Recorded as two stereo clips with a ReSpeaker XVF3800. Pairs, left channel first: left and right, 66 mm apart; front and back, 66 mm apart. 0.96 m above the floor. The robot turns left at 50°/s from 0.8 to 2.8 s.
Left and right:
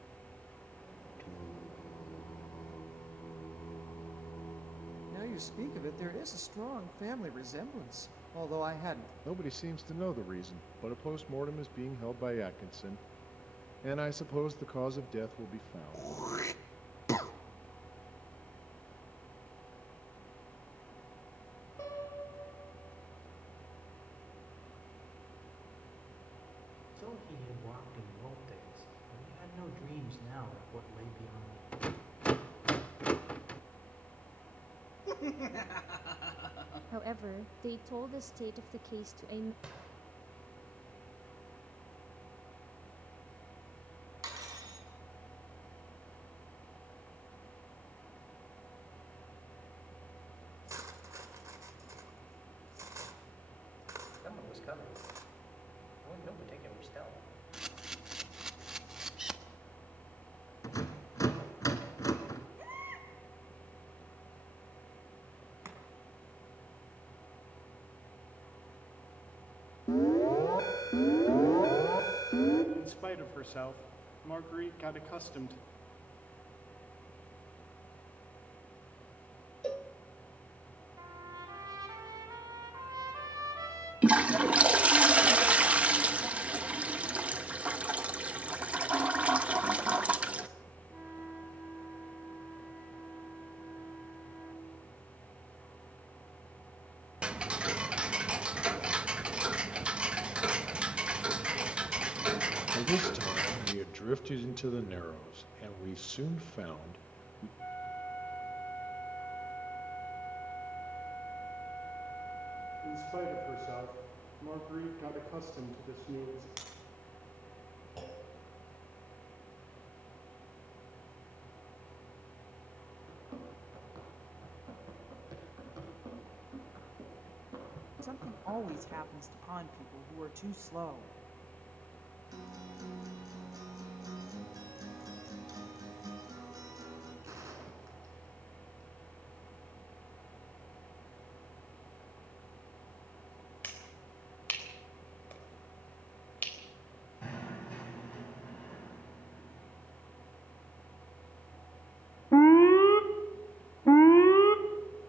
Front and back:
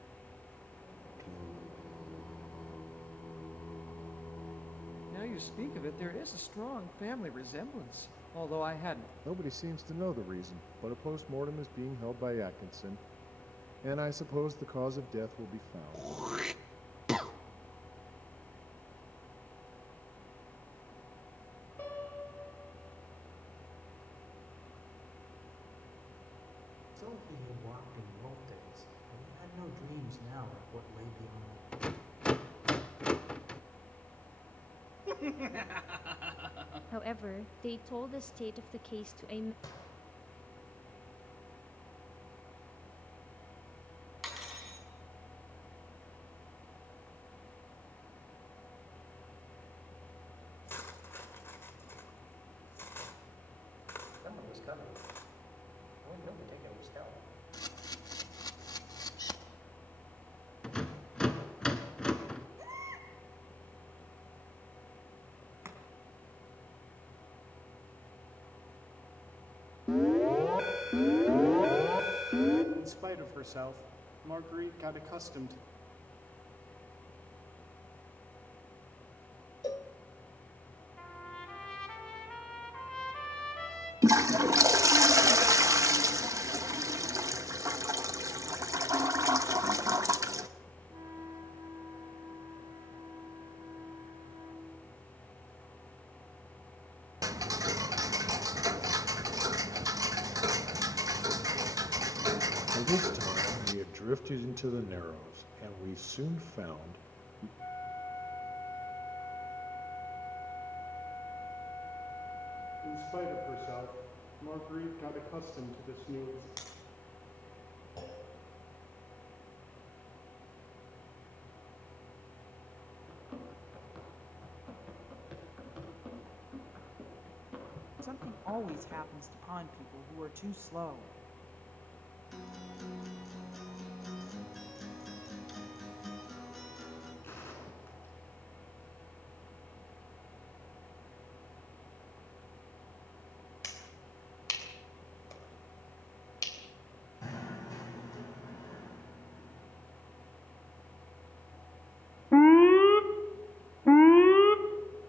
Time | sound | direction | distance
1.2 | singing | 145° left | 2.5 m
5.1 | a man speaking | 60° right | 1.0 m
9.2 | a man speaking | 170° left | 0.5 m
15.9 | throat clearing | 100° left | 0.6 m
21.8 | a piano | 50° left | 2.5 m
27.0 | a man speaking | 155° right | 3.5 m
31.7 | a rattle | 50° left | 0.6 m
35.1 | laughter | 115° left | 1.9 m
36.9 | a woman speaking | 75° right | 0.7 m
39.6 | a gunshot | 15° right | 4 m
44.2 | cutlery clinking | 90° right | 6 m
50.7 | cutlery clinking | 55° right | 2.0 m
54.2 | a man speaking | straight behind | 4.5 m
57.5 | a camera shutter | 10° right | 1.2 m
60.6 | a rattle | 75° left | 1.7 m
62.6 | a baby crying | 145° right | 2.5 m
65.7 | chopping | 130° right | 3 m
69.9 | an alarm | 95° left | 2.5 m
72.7 | a man speaking | 155° left | 1.8 m
79.6 | a cowbell | 15° left | 1.7 m
81.0 | a trumpet | 80° right | 4 m
84.0 | a toilet flushing | 155° right | 1.0 m
90.9 | a flute | 150° right | 7 m
97.2 | ticking | 160° right | 0.6 m
102.7 | a man speaking | 165° left | 1.0 m
107.6 | a flute | 35° left | 0.8 m
112.8 | a man speaking | 55° right | 2.5 m
116.6 | breaking glass | 10° right | 5.5 m
118.0 | a clunk | straight ahead | 6 m
123.1 | running footsteps | 95° right | 6.5 m
128.0 | a woman speaking | 130° right | 1.2 m
132.3 | a guitar | 90° right | 5.5 m
137.2 | a gunshot | 55° right | 5 m
143.6 | a finger snap | 30° left | 3.5 m
147.2 | knocking | 25° left | 4.5 m
152.3 | an alarm | 60° left | 1.1 m